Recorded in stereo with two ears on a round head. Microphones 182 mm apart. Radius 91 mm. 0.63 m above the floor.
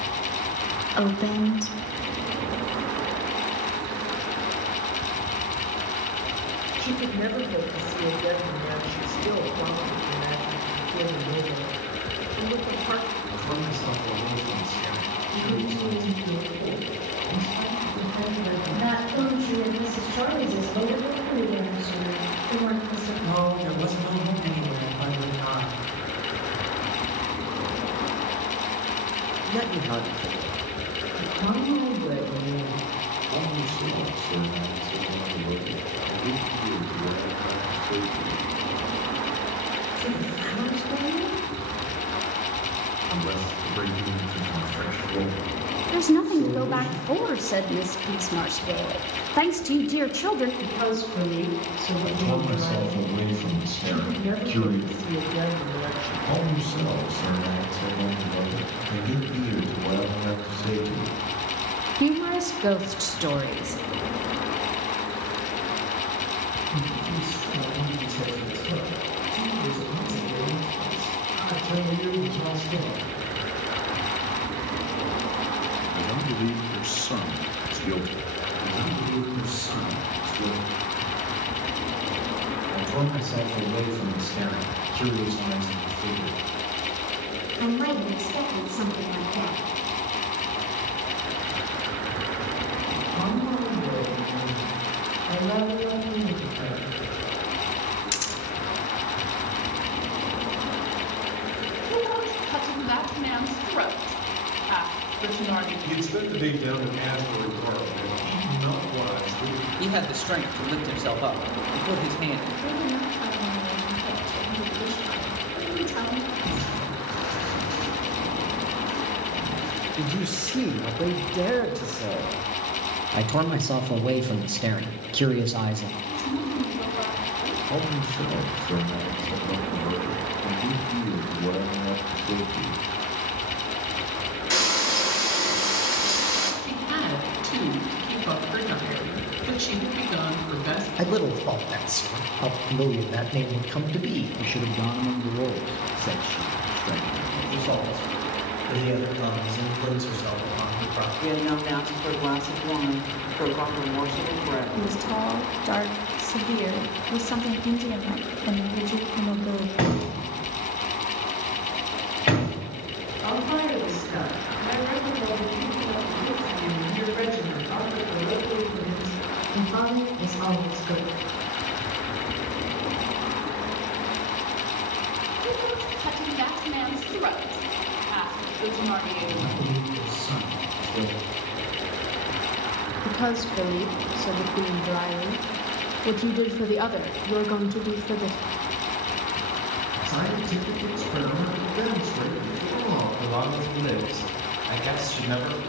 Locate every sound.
1.0 s a woman speaking: 15° left (ahead or behind), 0.7 m
6.8 s a woman speaking: 65° right (ahead or behind), 1.7 m
13.2 s a man speaking: 60° right (ahead or behind), 4.5 m
15.3 s a woman speaking: 70° right (ahead or behind), 2.5 m
18.7 s a woman speaking: 45° right (ahead or behind), 2 m
23.2 s a man speaking: 55° right (ahead or behind), 3.5 m
29.5 s a man speaking: 10° right (ahead or behind), 0.7 m
31.2 s a woman speaking: 45° right (ahead or behind), 2.5 m
33.3 s a man speaking: 55° right (ahead or behind), 1.8 m
40.0 s a woman speaking: 5° right (ahead or behind), 2.5 m
43.1 s a man speaking: 10° left (ahead or behind), 1.7 m
45.9 s a woman speaking: 15° left (ahead or behind), 0.6 m
50.6 s a woman speaking: 40° left (ahead or behind), 2.5 m
52.0 s a man speaking: 30° right (ahead or behind), 2.5 m
53.8 s a woman speaking: 20° right (ahead or behind), 1.4 m
56.2 s a man speaking: 35° left (ahead or behind), 2 m
62.0 s a woman speaking: 20° right (ahead or behind), 0.5 m
66.7 s a man speaking: 30° left (ahead or behind), 3 m
71.3 s a man speaking: 60° right (ahead or behind), 4 m
75.8 s a man speaking: 40° left (ahead or behind), 0.7 m
78.5 s a man speaking: 45° right (ahead or behind), 3.5 m
82.7 s a man speaking: 25° right (ahead or behind), 2.5 m
87.6 s a woman speaking: 40° right (ahead or behind), 4 m
92.9 s a woman speaking: 10° left (ahead or behind), 3.5 m
98.1 s a camera shutter: 55° left (ahead or behind), 1.0 m
101.9 s a woman speaking: 40° left (ahead or behind), 1.4 m
105.8 s a man speaking: 55° right (ahead or behind), 2.5 m
109.8 s a man speaking: 25° right (ahead or behind), 0.9 m
112.6 s a woman speaking: 25° right (ahead or behind), 2.5 m
116.5 s crushing: 80° right, 4.5 m
120.0 s a man speaking: 5° right (ahead or behind), 0.6 m
123.1 s a man speaking: 25° right (ahead or behind), 0.7 m
126.1 s a woman speaking: 30° left (ahead or behind), 1.4 m
127.7 s a man speaking: 20° left (ahead or behind), 0.8 m
134.5 s frying: 20° left (ahead or behind), 4.5 m
136.6 s a woman speaking: 60° right (ahead or behind), 2.0 m
141.0 s a man speaking: 5° left (ahead or behind), 0.8 m
144.4 s a man speaking: 10° left (ahead or behind), 0.6 m
147.5 s a man speaking: 35° right (ahead or behind), 3 m
151.2 s a woman speaking: 10° left (ahead or behind), 1.1 m
154.8 s a woman speaking: 15° left (ahead or behind), 0.8 m
159.8 s a door slam: 30° left (ahead or behind), 2 m
163.2 s a woman speaking: 15° left (ahead or behind), 4.5 m
169.5 s a woman speaking: 65° right (ahead or behind), 2 m
175.4 s a woman speaking: 35° right (ahead or behind), 1.8 m
179.2 s a man speaking: 65° right (ahead or behind), 2.5 m
183.1 s a woman speaking: 20° left (ahead or behind), 0.5 m
190.0 s a man speaking: 80° right, 3.5 m
193.2 s a man speaking: 20° right (ahead or behind), 3 m